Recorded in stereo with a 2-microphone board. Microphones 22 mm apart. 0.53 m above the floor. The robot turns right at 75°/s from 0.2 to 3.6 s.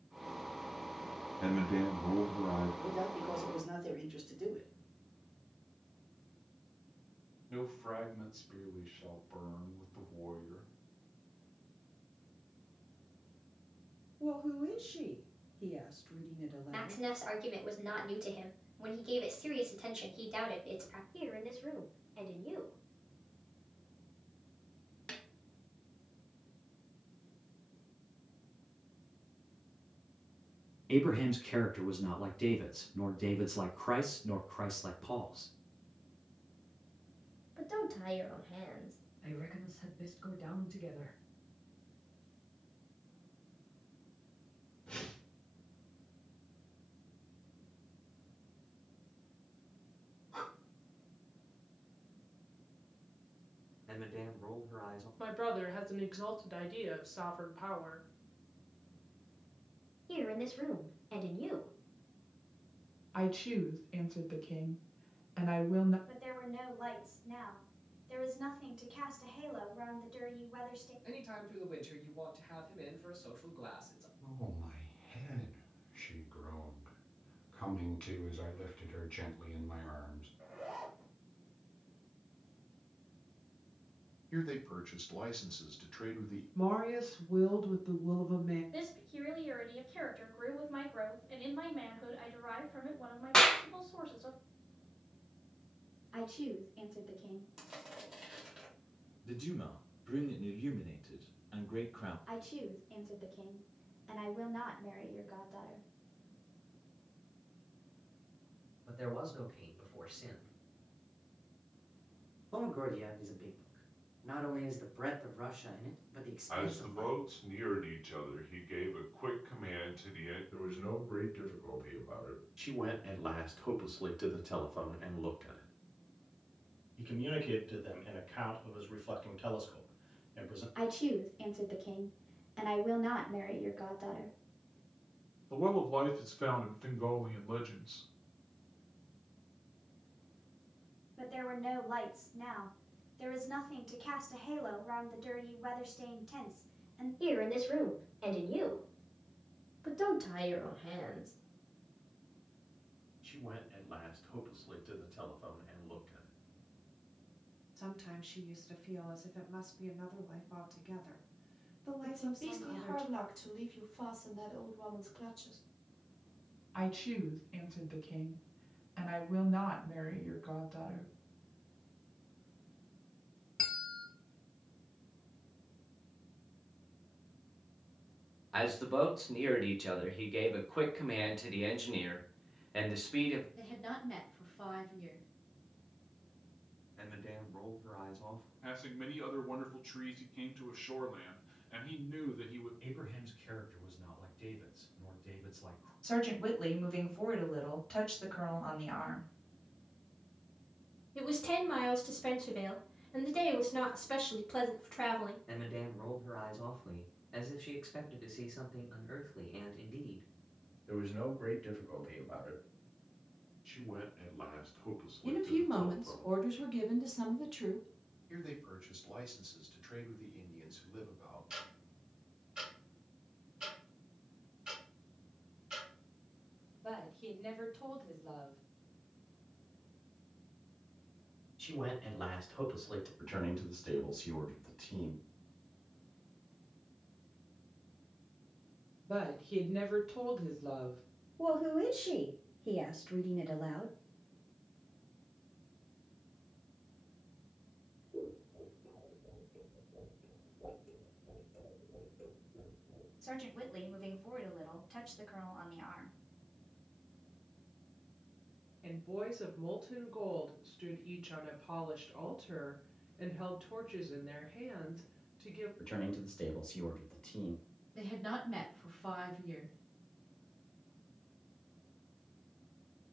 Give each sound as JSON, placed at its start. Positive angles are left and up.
{"t": 1.4, "sound": "a man speaking", "side_deg": -15, "distance_m": 0.9}
{"t": 2.8, "sound": "a man speaking", "azimuth_deg": -175, "distance_m": 0.7}
{"t": 7.5, "sound": "a man speaking", "side_deg": -25, "distance_m": 1.6}
{"t": 14.2, "sound": "a woman speaking", "side_deg": -15, "distance_m": 1.3}
{"t": 16.7, "sound": "a woman speaking", "side_deg": -30, "distance_m": 1.0}
{"t": 21.1, "sound": "a woman speaking", "side_deg": -5, "distance_m": 1.1}
{"t": 25.1, "sound": "a snare drum", "side_deg": 45, "distance_m": 0.5}
{"t": 30.9, "sound": "a man speaking", "side_deg": 15, "distance_m": 0.8}
{"t": 37.6, "sound": "a woman speaking", "side_deg": 10, "distance_m": 0.9}
{"t": 39.2, "sound": "a woman speaking", "side_deg": 30, "distance_m": 0.9}
{"t": 44.9, "sound": "a whoosh", "side_deg": 45, "distance_m": 0.6}
{"t": 50.3, "sound": "breathing", "side_deg": 15, "distance_m": 1.1}
{"t": 53.9, "sound": "a man speaking", "side_deg": 5, "distance_m": 1.3}
{"t": 55.2, "sound": "a woman speaking", "side_deg": 0, "distance_m": 0.6}
{"t": 60.1, "sound": "a woman speaking", "side_deg": 20, "distance_m": 0.6}
{"t": 63.1, "sound": "a woman speaking", "side_deg": 20, "distance_m": 0.6}
{"t": 66.1, "sound": "a woman speaking", "side_deg": -25, "distance_m": 1.3}
{"t": 71.0, "sound": "a man speaking", "side_deg": 15, "distance_m": 1.4}
{"t": 74.2, "sound": "a man speaking", "side_deg": 45, "distance_m": 1.2}
{"t": 80.4, "sound": "a zipper", "side_deg": -40, "distance_m": 1.7}
{"t": 84.3, "sound": "a man speaking", "side_deg": 25, "distance_m": 0.7}
{"t": 86.5, "sound": "a woman speaking", "side_deg": 20, "distance_m": 0.7}
{"t": 88.7, "sound": "a woman speaking", "side_deg": -10, "distance_m": 1.8}
{"t": 93.3, "sound": "a clap", "side_deg": 30, "distance_m": 0.5}
{"t": 96.1, "sound": "a woman speaking", "side_deg": -35, "distance_m": 1.2}
{"t": 97.6, "sound": "crushing", "side_deg": -30, "distance_m": 1.3}
{"t": 99.2, "sound": "a man speaking", "side_deg": 5, "distance_m": 0.8}
{"t": 102.3, "sound": "a woman speaking", "side_deg": 0, "distance_m": 1.3}
{"t": 108.9, "sound": "a man speaking", "side_deg": -40, "distance_m": 1.4}
{"t": 112.5, "sound": "a man speaking", "side_deg": -25, "distance_m": 1.1}
{"t": 116.5, "sound": "a man speaking", "side_deg": -15, "distance_m": 1.7}
{"t": 120.5, "sound": "a man speaking", "side_deg": 55, "distance_m": 1.1}
{"t": 122.6, "sound": "a man speaking", "side_deg": -20, "distance_m": 0.7}
{"t": 127.0, "sound": "a man speaking", "side_deg": -45, "distance_m": 1.3}
{"t": 130.8, "sound": "a woman speaking", "side_deg": -35, "distance_m": 1.1}
{"t": 135.5, "sound": "a man speaking", "side_deg": -10, "distance_m": 1.1}
{"t": 141.2, "sound": "a woman speaking", "side_deg": -15, "distance_m": 1.4}
{"t": 147.2, "sound": "a woman speaking", "side_deg": -20, "distance_m": 1.0}
{"t": 149.8, "sound": "a woman speaking", "side_deg": -10, "distance_m": 1.2}
{"t": 153.2, "sound": "a man speaking", "side_deg": -30, "distance_m": 1.4}
{"t": 157.8, "sound": "a woman speaking", "side_deg": -15, "distance_m": 1.0}
{"t": 162.0, "sound": "a woman speaking", "side_deg": 5, "distance_m": 1.8}
{"t": 166.7, "sound": "a woman speaking", "side_deg": 0, "distance_m": 1.7}
{"t": 173.6, "sound": "a bell", "side_deg": 35, "distance_m": 0.6}
{"t": 178.5, "sound": "a man speaking", "side_deg": 0, "distance_m": 0.6}
{"t": 183.6, "sound": "a woman speaking", "side_deg": 20, "distance_m": 0.9}
{"t": 187.0, "sound": "a man speaking", "side_deg": 10, "distance_m": 1.5}
{"t": 188.6, "sound": "a man speaking", "side_deg": 25, "distance_m": 1.2}
{"t": 192.8, "sound": "a man speaking", "side_deg": 5, "distance_m": 1.8}
{"t": 196.0, "sound": "a woman speaking", "side_deg": 25, "distance_m": 1.2}
{"t": 201.2, "sound": "a woman speaking", "side_deg": 35, "distance_m": 0.8}
{"t": 205.5, "sound": "a man speaking", "side_deg": 10, "distance_m": 0.9}
{"t": 210.9, "sound": "a man speaking", "side_deg": -10, "distance_m": 1.8}
{"t": 213.7, "sound": "a man speaking", "side_deg": -15, "distance_m": 1.2}
{"t": 215.2, "sound": "a woman speaking", "side_deg": -10, "distance_m": 0.7}
{"t": 218.3, "sound": "a man speaking", "side_deg": -30, "distance_m": 1.7}
{"t": 221.5, "sound": "ticking", "side_deg": -45, "distance_m": 1.3}
{"t": 226.8, "sound": "a woman speaking", "side_deg": -30, "distance_m": 1.5}
{"t": 231.6, "sound": "a man speaking", "side_deg": 0, "distance_m": 1.7}
{"t": 233.2, "sound": "a man speaking", "side_deg": 0, "distance_m": 1.8}
{"t": 239.0, "sound": "a woman speaking", "side_deg": -15, "distance_m": 0.9}
{"t": 241.4, "sound": "a woman speaking", "side_deg": -20, "distance_m": 1.0}
{"t": 248.1, "sound": "scissors", "side_deg": -10, "distance_m": 1.5}
{"t": 253.2, "sound": "a woman speaking", "side_deg": 0, "distance_m": 1.2}
{"t": 258.8, "sound": "a woman speaking", "side_deg": -30, "distance_m": 0.8}
{"t": 265.8, "sound": "a man speaking", "side_deg": 35, "distance_m": 0.7}
{"t": 267.9, "sound": "a woman speaking", "side_deg": 10, "distance_m": 1.8}